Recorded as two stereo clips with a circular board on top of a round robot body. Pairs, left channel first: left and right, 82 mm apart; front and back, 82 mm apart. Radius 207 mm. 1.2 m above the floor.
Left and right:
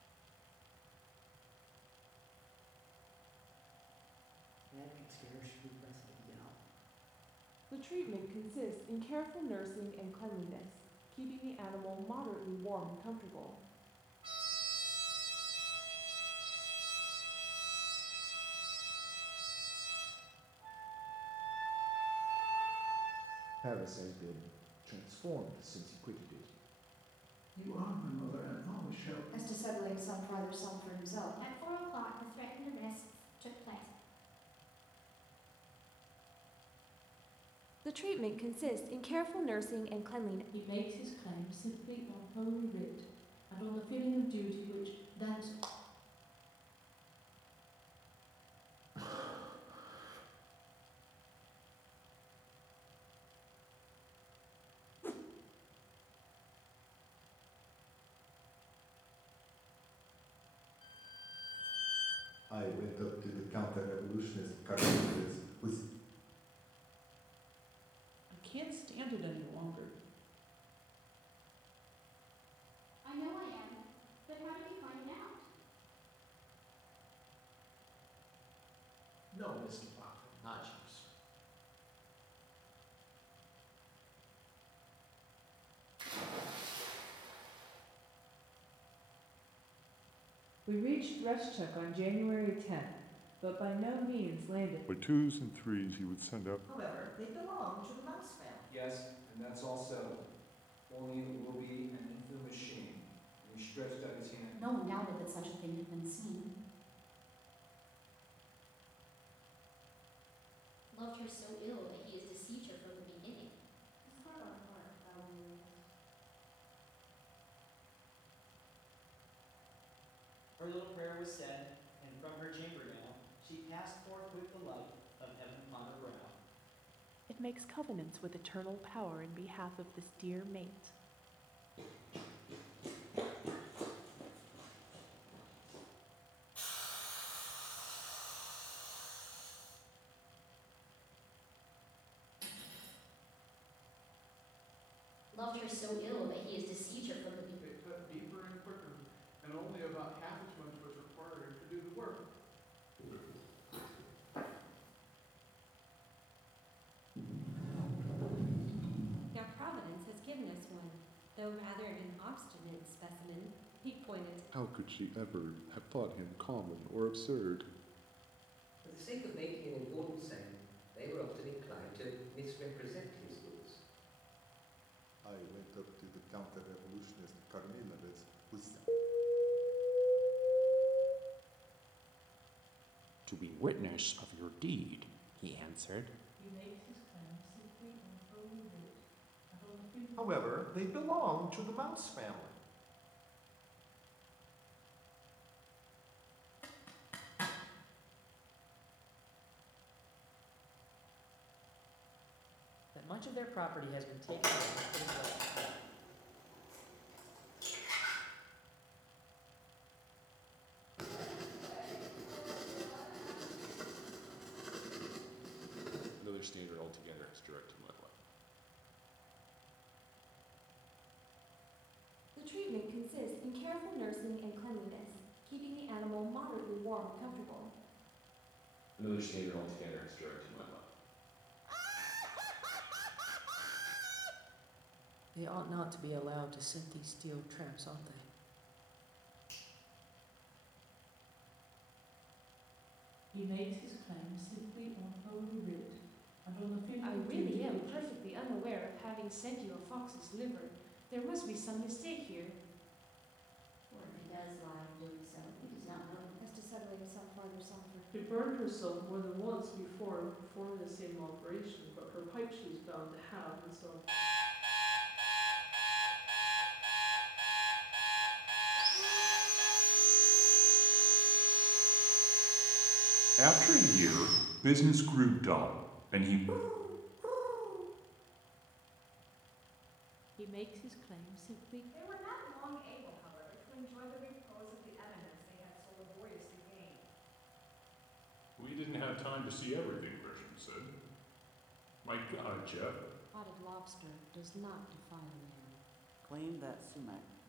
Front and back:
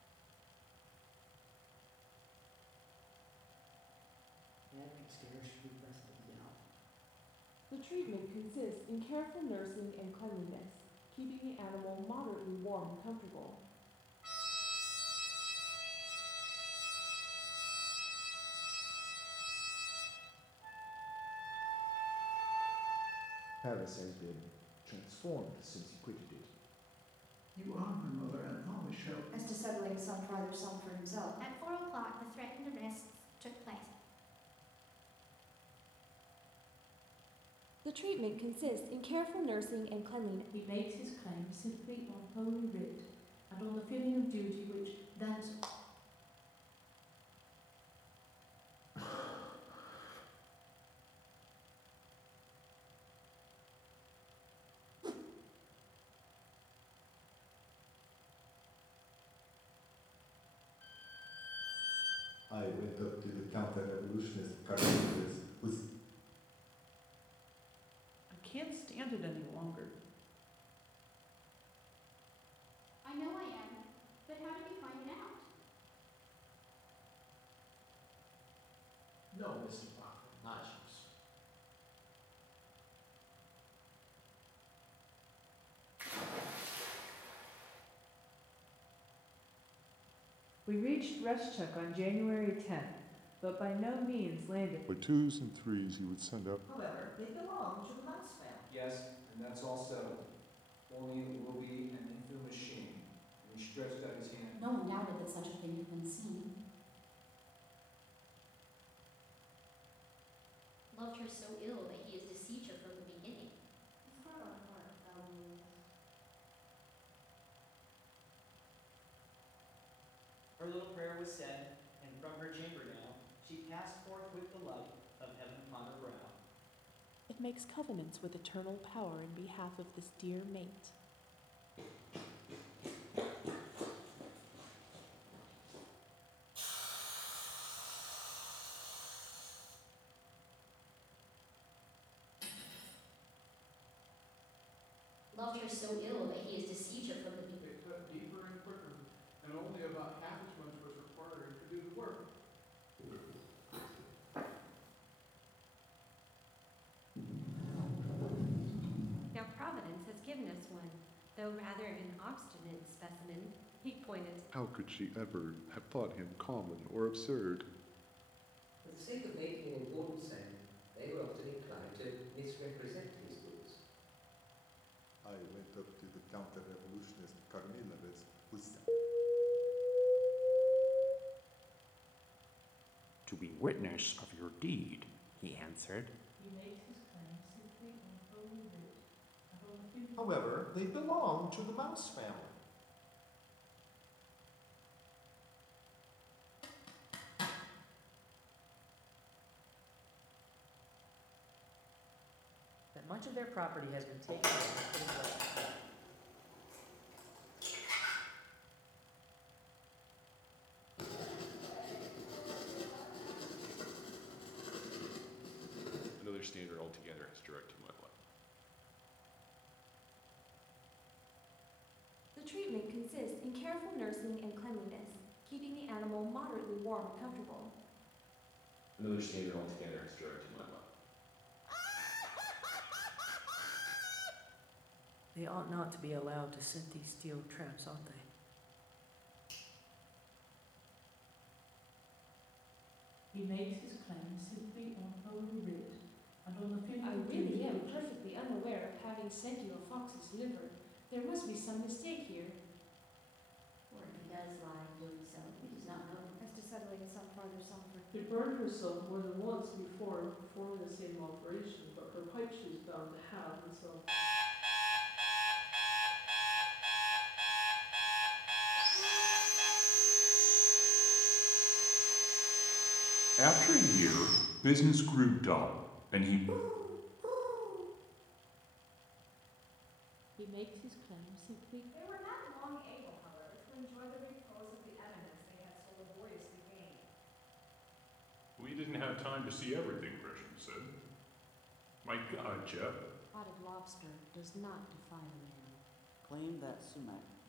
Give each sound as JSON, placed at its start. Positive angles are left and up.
{"t": 4.7, "sound": "a man speaking", "azimuth_deg": -150, "distance_m": 2.0}
{"t": 7.7, "sound": "a woman speaking", "azimuth_deg": 5, "distance_m": 0.8}
{"t": 14.2, "sound": "a trumpet", "azimuth_deg": -100, "distance_m": 2.0}
{"t": 20.6, "sound": "a flute", "azimuth_deg": -20, "distance_m": 4.5}
{"t": 23.6, "sound": "a man speaking", "azimuth_deg": -45, "distance_m": 0.6}
{"t": 27.6, "sound": "a man speaking", "azimuth_deg": 100, "distance_m": 5.5}
{"t": 29.3, "sound": "a woman speaking", "azimuth_deg": 115, "distance_m": 3.0}
{"t": 31.4, "sound": "a woman speaking", "azimuth_deg": 90, "distance_m": 2.5}
{"t": 37.9, "sound": "a woman speaking", "azimuth_deg": -175, "distance_m": 0.6}
{"t": 40.5, "sound": "a woman speaking", "azimuth_deg": 60, "distance_m": 2.5}
{"t": 45.6, "sound": "a clap", "azimuth_deg": -100, "distance_m": 1.1}
{"t": 49.0, "sound": "breathing", "azimuth_deg": -45, "distance_m": 1.5}
{"t": 55.0, "sound": "a whoosh", "azimuth_deg": 155, "distance_m": 1.1}
{"t": 60.8, "sound": "a violin", "azimuth_deg": 70, "distance_m": 0.5}
{"t": 62.5, "sound": "a man speaking", "azimuth_deg": 20, "distance_m": 2.0}
{"t": 64.8, "sound": "a camera shutter", "azimuth_deg": 155, "distance_m": 3.0}
{"t": 68.3, "sound": "a woman speaking", "azimuth_deg": -75, "distance_m": 1.4}
{"t": 73.0, "sound": "a woman speaking", "azimuth_deg": -90, "distance_m": 3.0}
{"t": 79.3, "sound": "a man speaking", "azimuth_deg": 5, "distance_m": 2.5}
{"t": 86.0, "sound": "a splash", "azimuth_deg": -110, "distance_m": 1.6}
{"t": 90.7, "sound": "a woman speaking", "azimuth_deg": -90, "distance_m": 0.7}
{"t": 94.9, "sound": "a man speaking", "azimuth_deg": 155, "distance_m": 0.5}
{"t": 96.7, "sound": "a man speaking", "azimuth_deg": 5, "distance_m": 2.5}
{"t": 98.7, "sound": "a man speaking", "azimuth_deg": 35, "distance_m": 4.5}
{"t": 104.6, "sound": "a woman speaking", "azimuth_deg": -160, "distance_m": 3.0}
{"t": 110.9, "sound": "a woman speaking", "azimuth_deg": 75, "distance_m": 3.5}
{"t": 114.0, "sound": "a woman speaking", "azimuth_deg": 130, "distance_m": 3.5}
{"t": 120.6, "sound": "a man speaking", "azimuth_deg": 65, "distance_m": 4.0}
{"t": 127.3, "sound": "a woman speaking", "azimuth_deg": -15, "distance_m": 0.5}
{"t": 131.8, "sound": "running footsteps", "azimuth_deg": -75, "distance_m": 1.4}
{"t": 136.6, "sound": "a hiss", "azimuth_deg": 165, "distance_m": 1.2}
{"t": 142.4, "sound": "cutlery clinking", "azimuth_deg": -50, "distance_m": 2.5}
{"t": 145.3, "sound": "a woman speaking", "azimuth_deg": 135, "distance_m": 5.5}
{"t": 147.6, "sound": "a man speaking", "azimuth_deg": 20, "distance_m": 4.0}
{"t": 153.0, "sound": "footsteps", "azimuth_deg": 115, "distance_m": 1.7}
{"t": 157.2, "sound": "a sliding door", "azimuth_deg": -15, "distance_m": 7.0}
{"t": 159.3, "sound": "a woman speaking", "azimuth_deg": -100, "distance_m": 1.7}
{"t": 164.5, "sound": "a man speaking", "azimuth_deg": -100, "distance_m": 0.7}
{"t": 168.8, "sound": "a man speaking", "azimuth_deg": 165, "distance_m": 6.5}
{"t": 175.2, "sound": "a man speaking", "azimuth_deg": -50, "distance_m": 1.3}
{"t": 178.9, "sound": "an alarm", "azimuth_deg": 70, "distance_m": 0.8}
{"t": 183.3, "sound": "a woman speaking", "azimuth_deg": -70, "distance_m": 0.5}
{"t": 186.4, "sound": "a woman speaking", "azimuth_deg": 15, "distance_m": 6.5}
{"t": 190.2, "sound": "a man speaking", "azimuth_deg": -20, "distance_m": 1.5}
{"t": 196.6, "sound": "a zipper", "azimuth_deg": 25, "distance_m": 0.8}
{"t": 202.9, "sound": "a man speaking", "azimuth_deg": 130, "distance_m": 1.0}
{"t": 204.3, "sound": "a crack", "azimuth_deg": 45, "distance_m": 4.0}
{"t": 211.0, "sound": "writing", "azimuth_deg": -5, "distance_m": 0.7}
{"t": 216.2, "sound": "a man speaking", "azimuth_deg": -75, "distance_m": 0.9}
{"t": 222.4, "sound": "a woman speaking", "azimuth_deg": -90, "distance_m": 2.5}
{"t": 229.0, "sound": "a man speaking", "azimuth_deg": 45, "distance_m": 1.8}
{"t": 231.7, "sound": "laughter", "azimuth_deg": -45, "distance_m": 0.8}
{"t": 235.3, "sound": "a man speaking", "azimuth_deg": -115, "distance_m": 1.2}
{"t": 239.5, "sound": "a finger snap", "azimuth_deg": 30, "distance_m": 3.5}
{"t": 243.3, "sound": "a woman speaking", "azimuth_deg": -60, "distance_m": 6.5}
{"t": 247.0, "sound": "a woman speaking", "azimuth_deg": -10, "distance_m": 2.5}
{"t": 253.9, "sound": "a woman speaking", "azimuth_deg": 120, "distance_m": 3.0}
{"t": 256.4, "sound": "a woman speaking", "azimuth_deg": -70, "distance_m": 1.4}
{"t": 258.1, "sound": "a woman speaking", "azimuth_deg": 0, "distance_m": 2.5}
{"t": 264.1, "sound": "an alarm clock", "azimuth_deg": -100, "distance_m": 2.5}
{"t": 268.7, "sound": "sawing", "azimuth_deg": -125, "distance_m": 2.5}
{"t": 273.4, "sound": "a man speaking", "azimuth_deg": -45, "distance_m": 1.3}
{"t": 276.5, "sound": "a bird", "azimuth_deg": -155, "distance_m": 0.8}
{"t": 280.4, "sound": "a woman speaking", "azimuth_deg": 175, "distance_m": 0.9}
{"t": 281.9, "sound": "a woman speaking", "azimuth_deg": 15, "distance_m": 6.5}
{"t": 288.6, "sound": "a man speaking", "azimuth_deg": 105, "distance_m": 2.0}
{"t": 293.3, "sound": "a woman speaking", "azimuth_deg": -55, "distance_m": 1.4}
{"t": 296.2, "sound": "a man speaking", "azimuth_deg": -30, "distance_m": 1.0}